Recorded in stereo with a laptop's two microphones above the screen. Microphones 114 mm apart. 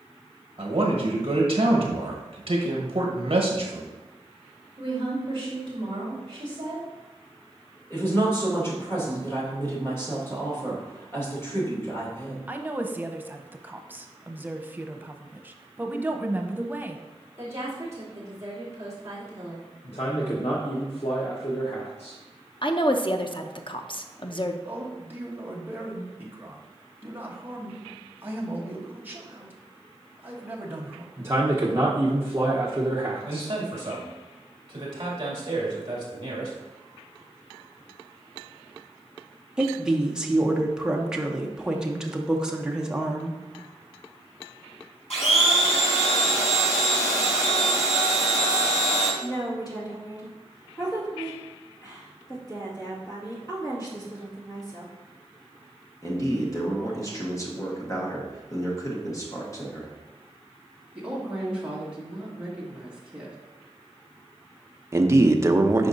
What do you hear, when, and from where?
0.6 s a man speaking: 50° right (ahead or behind), 1.3 m
4.8 s a woman speaking: 45° right (ahead or behind), 3.5 m
7.9 s a woman speaking: 25° left (ahead or behind), 2.5 m
12.5 s a woman speaking: 15° right (ahead or behind), 0.7 m
17.4 s a woman speaking: 25° right (ahead or behind), 2.5 m
19.8 s a man speaking: 65° left (ahead or behind), 1.1 m
22.6 s a woman speaking: 50° left (ahead or behind), 0.6 m
24.6 s a man speaking: 20° right (ahead or behind), 1.1 m
31.2 s a man speaking: 25° right (ahead or behind), 0.9 m
33.2 s a man speaking: 45° right (ahead or behind), 2.5 m
39.6 s a woman speaking: 5° right (ahead or behind), 0.7 m
45.1 s a blender: 75° left (ahead or behind), 2 m
49.2 s a woman speaking: 35° left (ahead or behind), 2.0 m
56.0 s a man speaking: 30° left (ahead or behind), 1.1 m
61.0 s a woman speaking: 10° right (ahead or behind), 1.6 m
64.9 s a man speaking: 25° right (ahead or behind), 0.5 m